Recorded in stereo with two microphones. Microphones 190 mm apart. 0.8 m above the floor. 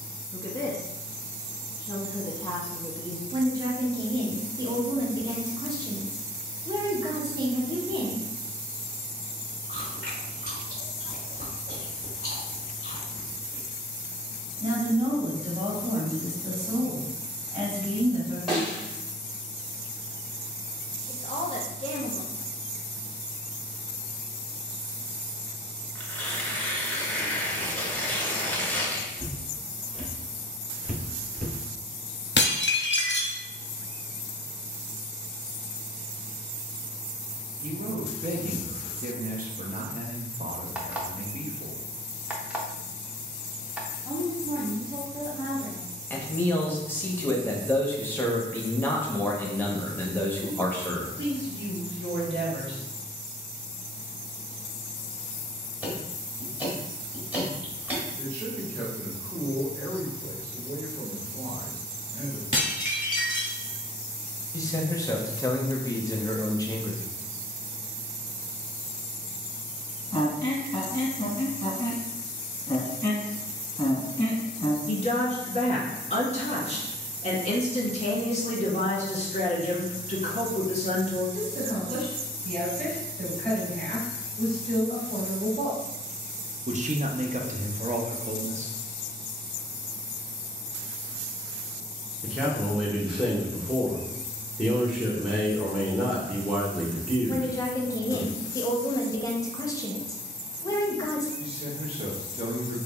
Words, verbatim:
Look at this. Shows her the task of repeating. When the dragon came in, the old woman began to question it. Where in God's name have you been? Now the noblest of all forms is the soul, as being the first. It's all that damsel. He rose, begging for forgiveness for not having thought of happening before. Only this morning you told Philip Mildred. At meals, see to it that those who serve be not more in number than those who are served. Please use your endeavors. It should be kept in a cool, airy place, away from the flies and the... She set herself to telling her beads in her own chamber. He dodged back, untouched, and instantaneously devised a stratagem to cope with this untoward. This accomplished, the outfit, though cut in half, was still a formidable bow. Would she not make up to him for all her coldness? The capital may be the same as before. The ownership may or may not be widely diffused. When the dragon came in, the old woman began to question it. Where in God's... She set herself telling her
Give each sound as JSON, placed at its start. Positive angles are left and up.
{"t": 0.3, "sound": "a woman speaking", "side_deg": 15, "distance_m": 1.0}
{"t": 3.3, "sound": "a woman speaking", "side_deg": -20, "distance_m": 0.8}
{"t": 9.7, "sound": "chewing", "side_deg": -50, "distance_m": 1.6}
{"t": 14.6, "sound": "a woman speaking", "side_deg": -25, "distance_m": 1.7}
{"t": 18.5, "sound": "a snare drum", "side_deg": 0, "distance_m": 1.5}
{"t": 21.1, "sound": "a woman speaking", "side_deg": 30, "distance_m": 0.7}
{"t": 25.9, "sound": "tearing paper", "side_deg": 10, "distance_m": 0.7}
{"t": 29.2, "sound": "footsteps", "side_deg": 0, "distance_m": 1.7}
{"t": 32.4, "sound": "dishes clattering", "side_deg": 70, "distance_m": 0.6}
{"t": 37.6, "sound": "a man speaking", "side_deg": -45, "distance_m": 0.7}
{"t": 40.8, "sound": "an alarm clock", "side_deg": -10, "distance_m": 0.6}
{"t": 44.0, "sound": "a woman speaking", "side_deg": -5, "distance_m": 1.0}
{"t": 46.1, "sound": "a man speaking", "side_deg": 10, "distance_m": 0.8}
{"t": 51.2, "sound": "a woman speaking", "side_deg": -70, "distance_m": 1.2}
{"t": 55.8, "sound": "ticking", "side_deg": -10, "distance_m": 1.3}
{"t": 58.2, "sound": "a man speaking", "side_deg": 10, "distance_m": 1.2}
{"t": 62.5, "sound": "dishes clattering", "side_deg": 45, "distance_m": 0.9}
{"t": 64.5, "sound": "a man speaking", "side_deg": 15, "distance_m": 0.7}
{"t": 70.1, "sound": "a squeak", "side_deg": 20, "distance_m": 0.9}
{"t": 74.9, "sound": "a woman speaking", "side_deg": 35, "distance_m": 1.2}
{"t": 81.3, "sound": "a woman speaking", "side_deg": -50, "distance_m": 1.8}
{"t": 86.7, "sound": "a man speaking", "side_deg": -40, "distance_m": 0.5}
{"t": 92.2, "sound": "a man speaking", "side_deg": 0, "distance_m": 0.7}
{"t": 97.3, "sound": "a woman speaking", "side_deg": 15, "distance_m": 0.7}
{"t": 101.4, "sound": "a man speaking", "side_deg": -30, "distance_m": 0.9}